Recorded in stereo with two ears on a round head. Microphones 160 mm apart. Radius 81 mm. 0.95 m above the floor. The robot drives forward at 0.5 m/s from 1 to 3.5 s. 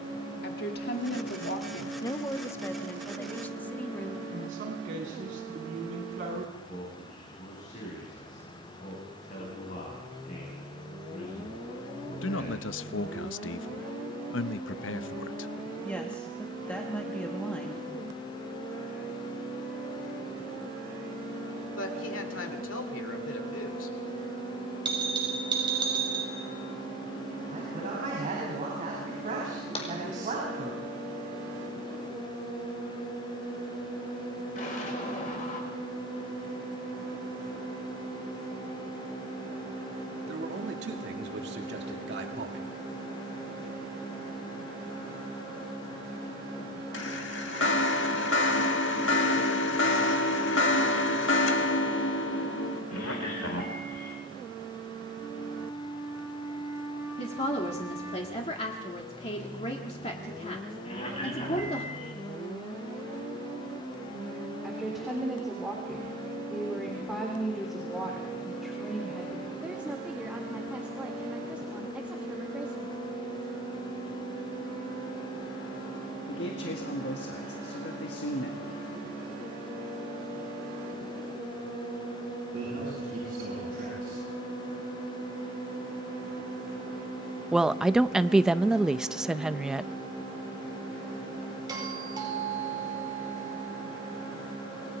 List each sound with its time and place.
0.4 s a woman speaking: 55° left (ahead or behind), 2.0 m; by 1.9 s 70° left (ahead or behind), 1.8 m
2.0 s a woman speaking: 20° left (ahead or behind), 0.7 m; by 4.2 s 10° left (ahead or behind), 1.5 m
4.3 s a woman speaking: 45° right (ahead or behind), 9.5 m
6.5 s a man speaking: 45° left (ahead or behind), 6 m
12.2 s a man speaking: 75° left (ahead or behind), 0.7 m
15.8 s a woman speaking: 10° left (ahead or behind), 1.7 m
21.8 s a man speaking: 80° left, 3 m
24.9 s a bell: 30° right (ahead or behind), 6.5 m
27.5 s a man speaking: 45° right (ahead or behind), 7.5 m
29.8 s tapping: 35° left (ahead or behind), 4 m
34.5 s an explosion: 45° left (ahead or behind), 5.5 m
40.3 s a man speaking: 70° right (ahead or behind), 2.5 m
46.9 s a chime: 75° left (ahead or behind), 1.9 m
52.9 s a man speaking: 85° left, 3 m
55.2 s a flute: 75° left (ahead or behind), 6.5 m
57.2 s a woman speaking: 35° left (ahead or behind), 2 m
60.9 s a man speaking: 35° left (ahead or behind), 8.5 m
64.6 s a woman speaking: centre (ahead or behind), 3.5 m
69.6 s a woman speaking: 10° right (ahead or behind), 1.9 m
76.3 s a man speaking: 70° left (ahead or behind), 1.7 m
82.5 s a man speaking: 55° right (ahead or behind), 9 m
87.5 s a woman speaking: 5° right (ahead or behind), 0.7 m
91.7 s a doorbell: 25° right (ahead or behind), 5 m